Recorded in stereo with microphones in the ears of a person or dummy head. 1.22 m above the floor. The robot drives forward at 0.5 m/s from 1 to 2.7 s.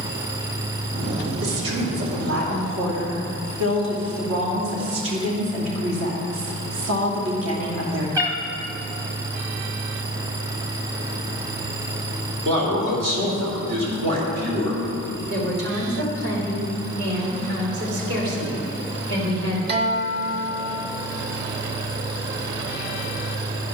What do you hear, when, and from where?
1.4 s a woman speaking: 85° right, 2.5 m; by 8.1 s 75° right (ahead or behind), 2.5 m
8.2 s a cat meowing: 15° right (ahead or behind), 0.9 m
12.4 s a man speaking: 70° right (ahead or behind), 3 m
15.3 s a woman speaking: 85° right, 3.5 m
19.7 s a guitar: 35° right (ahead or behind), 1.0 m